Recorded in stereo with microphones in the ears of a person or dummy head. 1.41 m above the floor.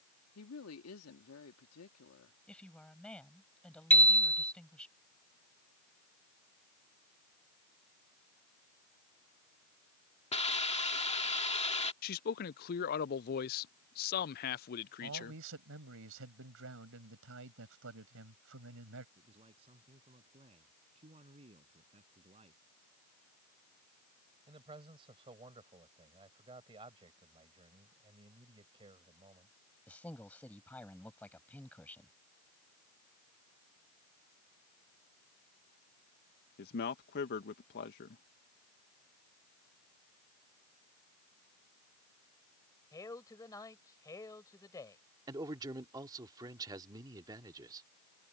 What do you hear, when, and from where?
0.3 s a woman speaking: 85° left
2.5 s a woman speaking: 15° left (ahead or behind)
3.9 s a bicycle bell: centre (ahead or behind)
10.3 s a hiss: 25° left (ahead or behind)
12.0 s a man speaking: 55° left (ahead or behind)
15.0 s a man speaking: 80° right
19.1 s a man speaking: 25° right (ahead or behind)
24.5 s a man speaking: 20° right (ahead or behind)
29.9 s a man speaking: 15° left (ahead or behind)
36.6 s a man speaking: 60° left (ahead or behind)
42.9 s a man speaking: 25° left (ahead or behind)
45.3 s a man speaking: 10° right (ahead or behind)